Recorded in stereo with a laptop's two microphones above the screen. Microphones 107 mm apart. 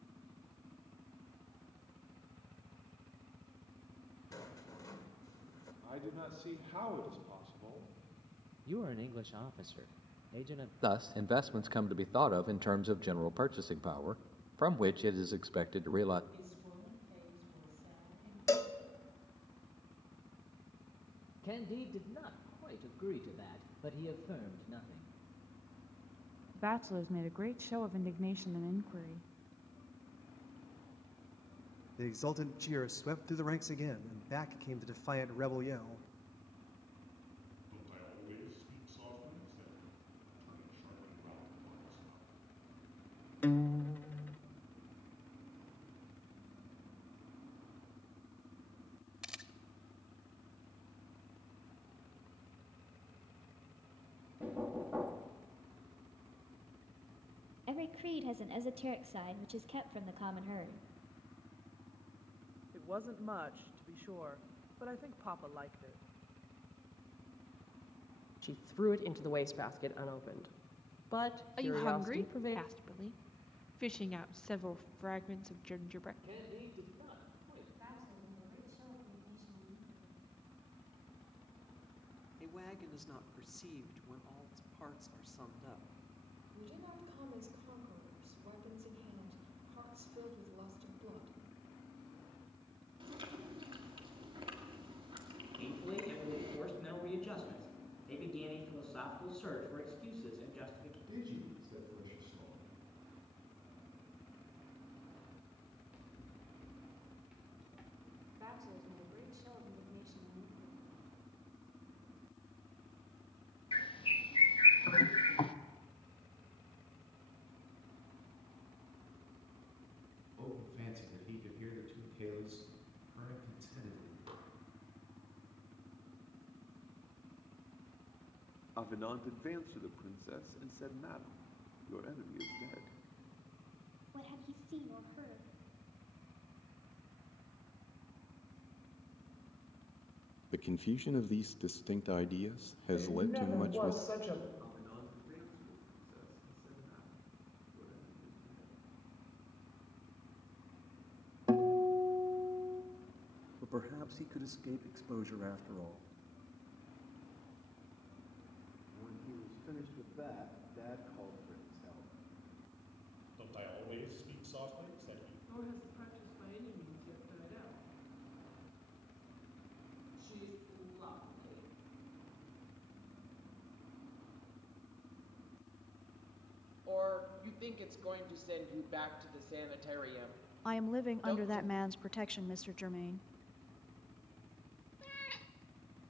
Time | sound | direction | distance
4.3 | a rattle | 35° left (ahead or behind) | 1.8 m
5.8 | a man speaking | 70° right (ahead or behind) | 2.5 m
8.7 | a man speaking | 45° right (ahead or behind) | 0.5 m
10.8 | a man speaking | 45° right (ahead or behind) | 0.7 m
16.3 | a woman speaking | 75° right (ahead or behind) | 6.5 m
18.5 | a cowbell | 30° left (ahead or behind) | 1.5 m
21.4 | a man speaking | 30° left (ahead or behind) | 0.9 m
26.6 | a woman speaking | 25° right (ahead or behind) | 0.6 m
32.0 | a man speaking | 30° left (ahead or behind) | 0.7 m
37.7 | a man speaking | 85° right | 6.5 m
43.4 | a guitar | 15° left (ahead or behind) | 0.5 m
49.2 | a camera shutter | 5° right (ahead or behind) | 1.0 m
54.4 | knocking | 15° right (ahead or behind) | 1.6 m
57.7 | a woman speaking | 70° right (ahead or behind) | 1.1 m
62.7 | a woman speaking | 20° right (ahead or behind) | 0.5 m
68.4 | a woman speaking | 30° left (ahead or behind) | 0.9 m
71.6 | a woman speaking | 5° left (ahead or behind) | 0.6 m
76.2 | a man speaking | 85° right | 2.5 m
77.7 | a woman speaking | 30° right (ahead or behind) | 5.5 m
82.4 | a man speaking | centre (ahead or behind) | 2.5 m
86.5 | a woman speaking | 75° right (ahead or behind) | 3.5 m
93.0 | chewing | 55° right (ahead or behind) | 2 m
95.6 | a man speaking | 5° left (ahead or behind) | 9 m
101.1 | a man speaking | 45° right (ahead or behind) | 9 m
105.7 | running footsteps | 15° right (ahead or behind) | 7.5 m
108.3 | a woman speaking | 35° right (ahead or behind) | 4 m
113.7 | a bird | 55° left (ahead or behind) | 0.9 m
120.4 | a man speaking | 75° right (ahead or behind) | 8 m
124.3 | dishes clattering | 65° right (ahead or behind) | 2 m
128.8 | a man speaking | 20° left (ahead or behind) | 1.6 m
132.4 | a bell | 50° left (ahead or behind) | 8.5 m
134.1 | a woman speaking | 80° right | 2 m
140.5 | a man speaking | 70° left (ahead or behind) | 0.7 m
142.9 | a woman speaking | 25° left (ahead or behind) | 5.5 m
144.6 | a man speaking | 20° right (ahead or behind) | 9.5 m
151.5 | a guitar | 40° right (ahead or behind) | 1.5 m
153.6 | a man speaking | 30° right (ahead or behind) | 1.5 m
158.9 | a man speaking | 5° left (ahead or behind) | 1.9 m
163.4 | a man speaking | 80° right | 5 m
165.5 | a woman speaking | 15° left (ahead or behind) | 8 m
170.2 | a woman speaking | 40° right (ahead or behind) | 10 m
176.9 | a woman speaking | 55° right (ahead or behind) | 1.7 m
180.7 | a woman speaking | 5° left (ahead or behind) | 0.7 m
185.0 | a cat meowing | 15° left (ahead or behind) | 0.7 m